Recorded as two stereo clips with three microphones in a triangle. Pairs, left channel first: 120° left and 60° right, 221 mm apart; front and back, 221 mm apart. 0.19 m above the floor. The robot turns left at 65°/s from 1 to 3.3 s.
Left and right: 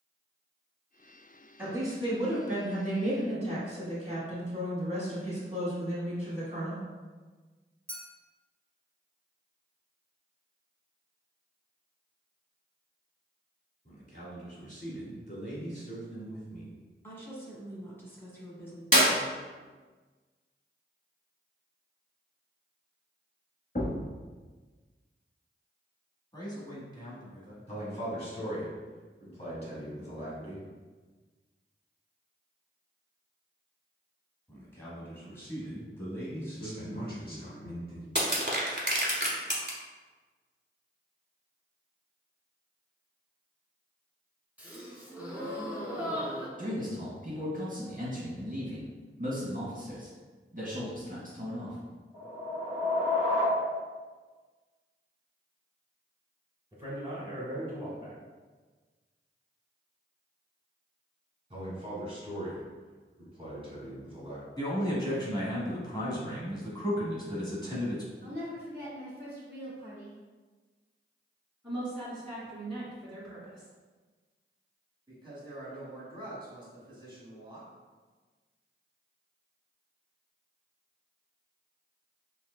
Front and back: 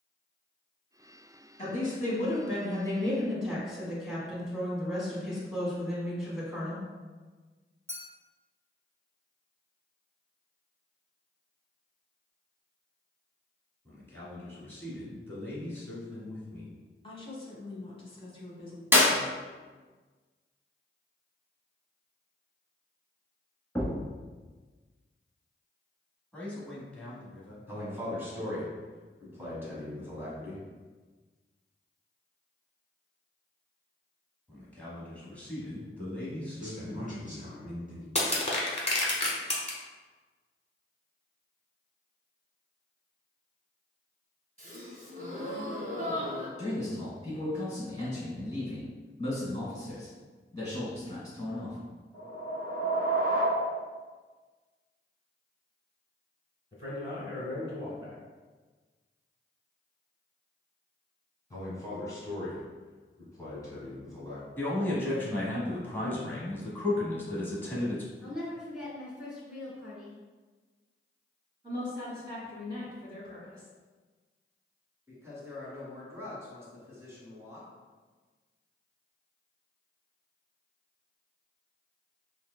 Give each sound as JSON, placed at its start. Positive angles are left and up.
{"t": 1.6, "sound": "a woman speaking", "azimuth_deg": 15, "distance_m": 1.5}
{"t": 7.9, "sound": "a clink", "azimuth_deg": -100, "distance_m": 1.7}
{"t": 13.8, "sound": "a man speaking", "azimuth_deg": 80, "distance_m": 1.8}
{"t": 17.0, "sound": "a woman speaking", "azimuth_deg": 50, "distance_m": 1.1}
{"t": 18.9, "sound": "a clap", "azimuth_deg": 105, "distance_m": 1.0}
{"t": 23.8, "sound": "a thud", "azimuth_deg": 85, "distance_m": 1.1}
{"t": 26.3, "sound": "a man speaking", "azimuth_deg": 75, "distance_m": 1.2}
{"t": 27.7, "sound": "a man speaking", "azimuth_deg": 110, "distance_m": 1.8}
{"t": 34.5, "sound": "a man speaking", "azimuth_deg": 70, "distance_m": 1.0}
{"t": 36.6, "sound": "a man speaking", "azimuth_deg": 120, "distance_m": 1.9}
{"t": 38.1, "sound": "crushing", "azimuth_deg": -50, "distance_m": 0.9}
{"t": 44.6, "sound": "a gasp", "azimuth_deg": -140, "distance_m": 1.0}
{"t": 46.6, "sound": "a man speaking", "azimuth_deg": -55, "distance_m": 1.9}
{"t": 52.1, "sound": "a whoosh", "azimuth_deg": 70, "distance_m": 1.2}
{"t": 56.7, "sound": "a man speaking", "azimuth_deg": 0, "distance_m": 1.1}
{"t": 61.5, "sound": "a man speaking", "azimuth_deg": -55, "distance_m": 1.5}
{"t": 64.6, "sound": "a man speaking", "azimuth_deg": 70, "distance_m": 1.2}
{"t": 68.2, "sound": "a woman speaking", "azimuth_deg": -95, "distance_m": 1.8}
{"t": 71.6, "sound": "a woman speaking", "azimuth_deg": -125, "distance_m": 1.9}
{"t": 75.1, "sound": "a man speaking", "azimuth_deg": -110, "distance_m": 1.6}